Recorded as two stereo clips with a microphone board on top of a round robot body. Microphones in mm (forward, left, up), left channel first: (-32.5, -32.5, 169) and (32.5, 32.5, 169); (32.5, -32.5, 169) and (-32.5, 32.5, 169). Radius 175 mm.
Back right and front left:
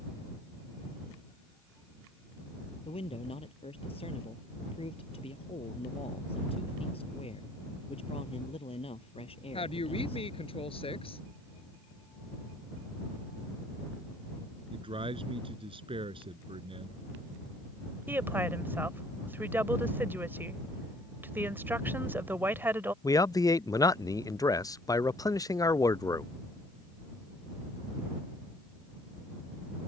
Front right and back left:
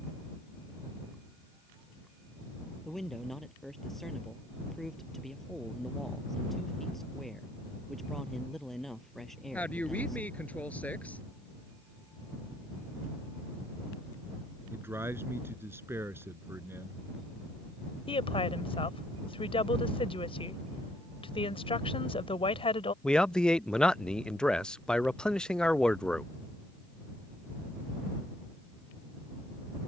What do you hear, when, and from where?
2.9 s a man speaking: 130° right
9.5 s a woman speaking: 120° right
14.7 s a man speaking: 70° left
18.1 s a woman speaking: 25° right
23.0 s a man speaking: 120° right